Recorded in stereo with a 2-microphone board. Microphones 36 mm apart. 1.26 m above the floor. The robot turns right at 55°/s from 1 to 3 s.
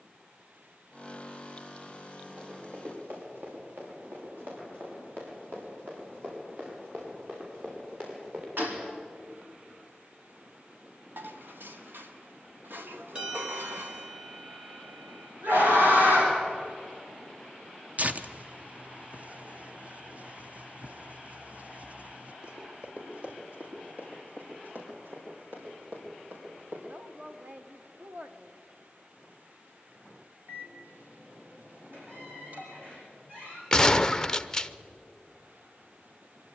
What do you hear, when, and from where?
2.4 s running footsteps: 65° right (ahead or behind), 7 m; by 8.5 s 45° right (ahead or behind), 7 m
8.6 s a gunshot: 60° right (ahead or behind), 3.5 m
11.2 s dishes clattering: 65° right (ahead or behind), 1.3 m
13.2 s a bell: 30° right (ahead or behind), 2 m
15.4 s a scream: 80° right, 9 m
18.0 s tearing paper: 40° right (ahead or behind), 0.8 m
22.4 s running footsteps: 30° right (ahead or behind), 4 m; by 26.8 s 70° right (ahead or behind), 6 m
26.9 s a woman speaking: 45° right (ahead or behind), 1.1 m
30.5 s a microwave: 50° right (ahead or behind), 5.5 m
31.9 s a squeak: 65° right (ahead or behind), 9 m
33.7 s a gunshot: 15° left (ahead or behind), 0.5 m